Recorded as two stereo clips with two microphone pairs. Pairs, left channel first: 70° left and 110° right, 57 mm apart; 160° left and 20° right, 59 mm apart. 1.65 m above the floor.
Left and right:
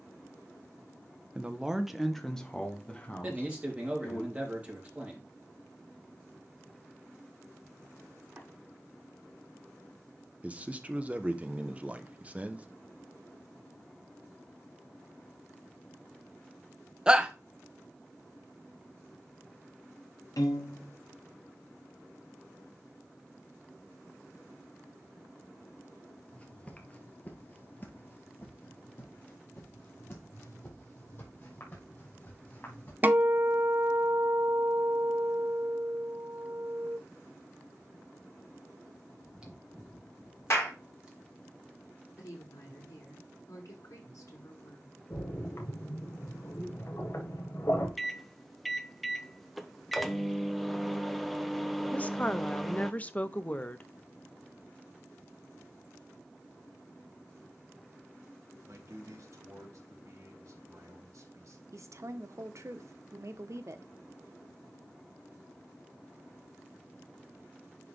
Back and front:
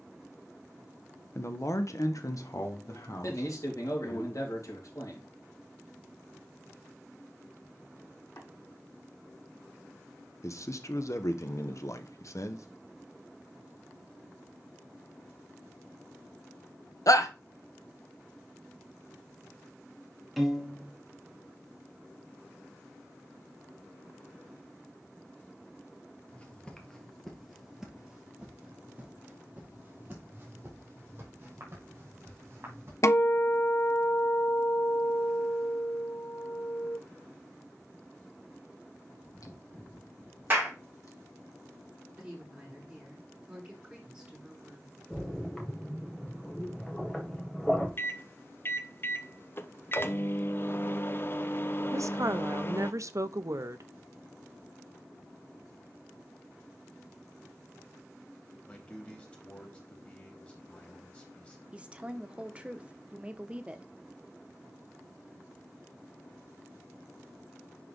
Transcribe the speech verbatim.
In the large entrance hall of the house... Sydney, stooping over him, endeavored to explain. His sister is everything in his life, he says. Ah! Miss Carlyle never spoke a word. My duties towards the beings of my own species. He's telling the whole truth. You may believe it.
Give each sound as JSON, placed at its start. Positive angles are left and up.
{"t": 1.4, "sound": "a man speaking", "azimuth_deg": -175, "distance_m": 0.9}
{"t": 3.2, "sound": "a man speaking", "azimuth_deg": -175, "distance_m": 3.0}
{"t": 8.4, "sound": "tapping", "azimuth_deg": 180, "distance_m": 4.5}
{"t": 10.4, "sound": "a man speaking", "azimuth_deg": -175, "distance_m": 0.9}
{"t": 17.1, "sound": "a shout", "azimuth_deg": 175, "distance_m": 1.0}
{"t": 20.4, "sound": "a piano", "azimuth_deg": 70, "distance_m": 1.5}
{"t": 26.3, "sound": "footsteps", "azimuth_deg": 120, "distance_m": 1.8}
{"t": 33.0, "sound": "a guitar", "azimuth_deg": -165, "distance_m": 0.6}
{"t": 39.2, "sound": "chewing", "azimuth_deg": 180, "distance_m": 2.0}
{"t": 40.5, "sound": "a clap", "azimuth_deg": 35, "distance_m": 5.0}
{"t": 42.2, "sound": "a woman speaking", "azimuth_deg": 55, "distance_m": 6.0}
{"t": 45.1, "sound": "a splash", "azimuth_deg": 80, "distance_m": 2.0}
{"t": 48.0, "sound": "a microwave", "azimuth_deg": 155, "distance_m": 0.6}
{"t": 51.9, "sound": "a woman speaking", "azimuth_deg": 10, "distance_m": 0.7}
{"t": 58.6, "sound": "a man speaking", "azimuth_deg": -135, "distance_m": 3.0}
{"t": 61.7, "sound": "a woman speaking", "azimuth_deg": -90, "distance_m": 0.9}